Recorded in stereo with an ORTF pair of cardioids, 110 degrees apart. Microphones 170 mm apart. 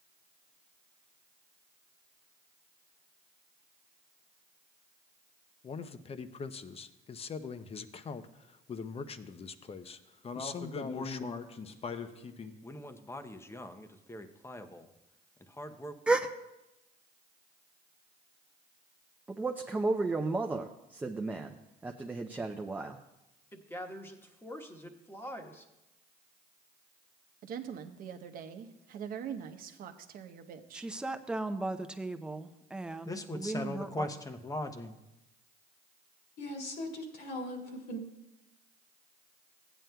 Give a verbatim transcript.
One of the petty princes, in settling his account with a merchant of this place, got off a good morning march in spite of keeping... When one's body is young, it is very pliable, and hard work... But what's come over your mother? Said the man, after they had chatted a while. It gathers its forces, it flies. A gentleman, the other day, had a very nice fox terrier bitch. She sat down by the table, and... This would settle the question of lodging. He has such a talent for...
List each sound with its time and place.
5.6 s a man speaking: 35° left, 0.6 m
10.2 s a man speaking: 40° left, 0.7 m
12.6 s a man speaking: 15° left, 0.7 m
16.1 s a gasp: 5° right, 0.5 m
19.3 s a man speaking: 10° right, 0.5 m
23.5 s a woman speaking: 15° left, 1.2 m
27.4 s a woman speaking: 60° right, 0.9 m
30.7 s a woman speaking: 5° right, 0.6 m
33.1 s a man speaking: 20° left, 0.8 m
36.4 s a woman speaking: 65° left, 2 m